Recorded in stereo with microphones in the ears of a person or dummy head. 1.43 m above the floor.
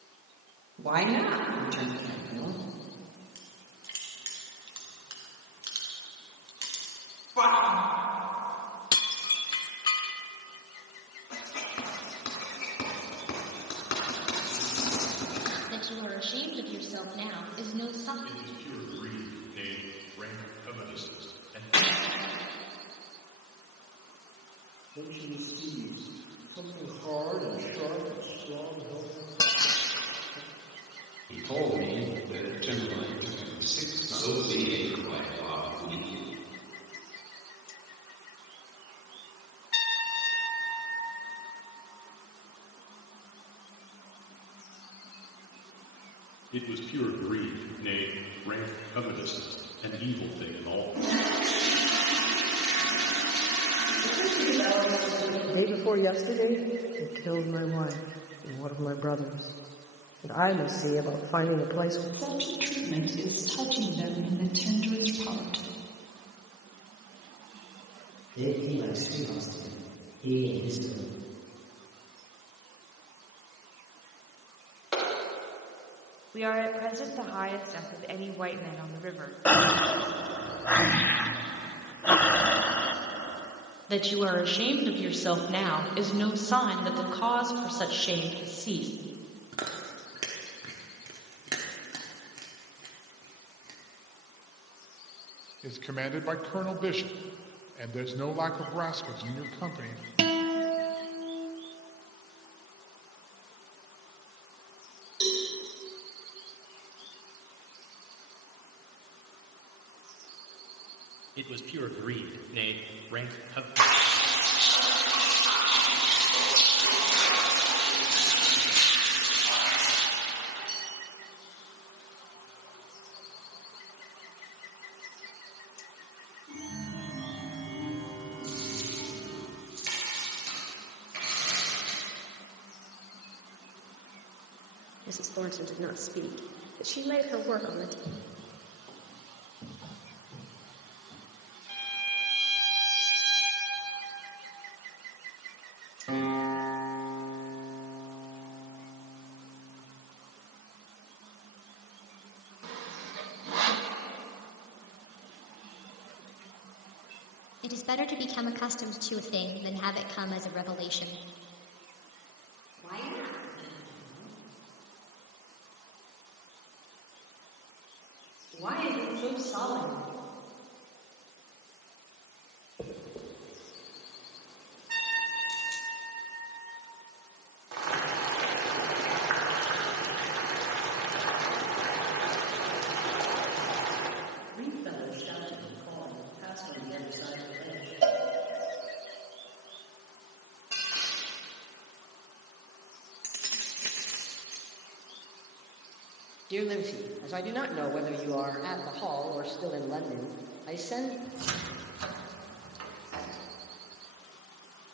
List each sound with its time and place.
0.8 s a woman speaking: 55° right (ahead or behind), 1.9 m
3.4 s crushing: 25° right (ahead or behind), 1.4 m
7.4 s a shout: 40° left (ahead or behind), 3 m
8.9 s dishes clattering: 25° left (ahead or behind), 0.6 m
11.3 s writing: 60° left (ahead or behind), 2.5 m
15.7 s a woman speaking: 25° right (ahead or behind), 1.6 m
18.2 s a man speaking: 5° left (ahead or behind), 3 m
21.7 s a clap: 30° left (ahead or behind), 3 m
24.9 s a man speaking: 10° right (ahead or behind), 1.9 m
29.4 s dishes clattering: 20° left (ahead or behind), 0.8 m
31.3 s a man speaking: 20° right (ahead or behind), 3 m
34.1 s a man speaking: 40° right (ahead or behind), 5 m
39.7 s a trumpet: 50° left (ahead or behind), 0.8 m
46.5 s a man speaking: 75° left (ahead or behind), 0.9 m
50.9 s a toilet flushing: 45° right (ahead or behind), 4 m
54.0 s a woman speaking: 20° right (ahead or behind), 3.5 m
55.5 s a woman speaking: 15° left (ahead or behind), 0.7 m
62.1 s a woman speaking: 10° right (ahead or behind), 2.5 m
68.3 s a man speaking: 80° right, 5 m
74.9 s a clap: centre (ahead or behind), 2.5 m
76.3 s a woman speaking: 5° right (ahead or behind), 0.9 m
79.5 s a gasp: 5° left (ahead or behind), 0.5 m
83.9 s a woman speaking: centre (ahead or behind), 1.3 m
89.5 s chewing: 25° right (ahead or behind), 1.0 m
95.6 s a man speaking: centre (ahead or behind), 0.8 m
100.2 s a guitar: 35° right (ahead or behind), 0.7 m
105.2 s a cowbell: 25° right (ahead or behind), 4 m
111.4 s a man speaking: 80° right, 1.0 m
113.8 s dripping: 65° right (ahead or behind), 3.5 m
120.7 s a bell: 50° right (ahead or behind), 3.5 m
126.5 s a chime: 30° right (ahead or behind), 4 m
128.4 s a dropped coin: 60° right (ahead or behind), 4.5 m
135.1 s a woman speaking: 65° right (ahead or behind), 0.8 m
138.1 s footsteps: 35° right (ahead or behind), 1.7 m; by 141.2 s 10° right (ahead or behind), 3.5 m
141.7 s a violin: 20° right (ahead or behind), 1.6 m
146.1 s a guitar: 30° right (ahead or behind), 2 m
152.6 s sawing: 65° right (ahead or behind), 0.7 m
157.6 s a woman speaking: 70° left (ahead or behind), 0.6 m
162.8 s a woman speaking: 5° left (ahead or behind), 3 m
168.5 s a woman speaking: centre (ahead or behind), 3.5 m
172.8 s a dropped coin: centre (ahead or behind), 1.3 m
174.9 s a trumpet: 55° right (ahead or behind), 3.5 m
177.7 s boiling: 80° right, 2 m
184.5 s a woman speaking: 55° right (ahead or behind), 2.5 m
188.0 s a cowbell: 65° right (ahead or behind), 2 m
190.7 s dishes clattering: 15° right (ahead or behind), 2.5 m
193.2 s keys jangling: 15° right (ahead or behind), 0.8 m
196.5 s a man speaking: 5° right (ahead or behind), 1.2 m
201.2 s a cupboard door: 75° right (ahead or behind), 1.1 m